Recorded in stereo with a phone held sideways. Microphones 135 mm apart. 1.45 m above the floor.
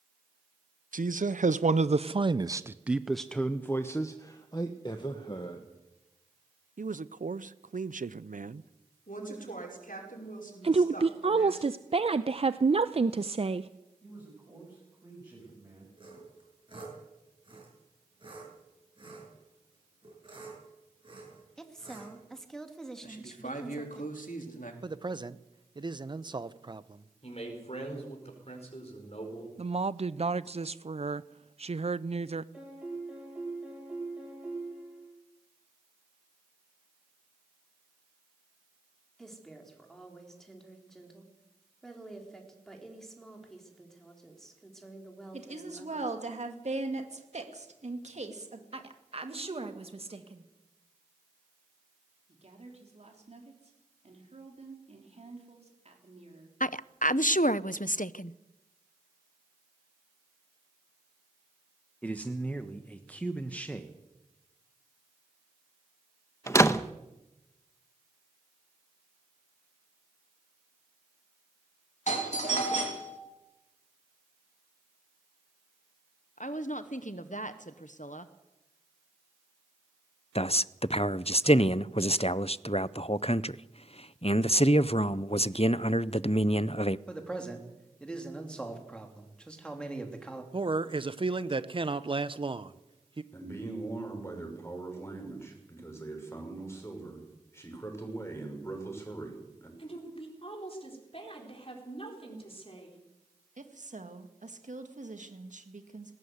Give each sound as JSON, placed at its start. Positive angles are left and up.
{"t": 0.9, "sound": "a man speaking", "side_deg": -80, "distance_m": 1.0}
{"t": 6.8, "sound": "a man speaking", "side_deg": -75, "distance_m": 0.6}
{"t": 9.1, "sound": "a woman speaking", "side_deg": 85, "distance_m": 5.0}
{"t": 10.6, "sound": "a woman speaking", "side_deg": -45, "distance_m": 0.5}
{"t": 14.0, "sound": "a man speaking", "side_deg": -30, "distance_m": 7.0}
{"t": 16.0, "sound": "sawing", "side_deg": -35, "distance_m": 7.5}
{"t": 21.6, "sound": "a woman speaking", "side_deg": 5, "distance_m": 2.0}
{"t": 23.0, "sound": "a man speaking", "side_deg": 80, "distance_m": 3.0}
{"t": 24.8, "sound": "a man speaking", "side_deg": -35, "distance_m": 0.8}
{"t": 27.2, "sound": "a man speaking", "side_deg": 50, "distance_m": 5.0}
{"t": 29.6, "sound": "a woman speaking", "side_deg": -50, "distance_m": 0.6}
{"t": 32.5, "sound": "a piano", "side_deg": -10, "distance_m": 6.5}
{"t": 39.2, "sound": "a woman speaking", "side_deg": 5, "distance_m": 3.5}
{"t": 45.3, "sound": "a woman speaking", "side_deg": -55, "distance_m": 2.5}
{"t": 48.7, "sound": "a woman speaking", "side_deg": -45, "distance_m": 1.9}
{"t": 52.3, "sound": "a woman speaking", "side_deg": -50, "distance_m": 4.0}
{"t": 56.6, "sound": "a woman speaking", "side_deg": 75, "distance_m": 0.6}
{"t": 62.0, "sound": "a man speaking", "side_deg": 10, "distance_m": 1.1}
{"t": 66.5, "sound": "a door slam", "side_deg": 20, "distance_m": 0.8}
{"t": 72.1, "sound": "a doorbell", "side_deg": 60, "distance_m": 3.5}
{"t": 76.4, "sound": "a woman speaking", "side_deg": 65, "distance_m": 0.9}
{"t": 80.3, "sound": "a man speaking", "side_deg": 50, "distance_m": 0.5}
{"t": 87.1, "sound": "a man speaking", "side_deg": 5, "distance_m": 3.5}
{"t": 90.5, "sound": "a man speaking", "side_deg": -40, "distance_m": 0.8}
{"t": 93.3, "sound": "a man speaking", "side_deg": 20, "distance_m": 6.0}
{"t": 99.8, "sound": "a woman speaking", "side_deg": 45, "distance_m": 4.0}
{"t": 103.6, "sound": "a woman speaking", "side_deg": -65, "distance_m": 2.0}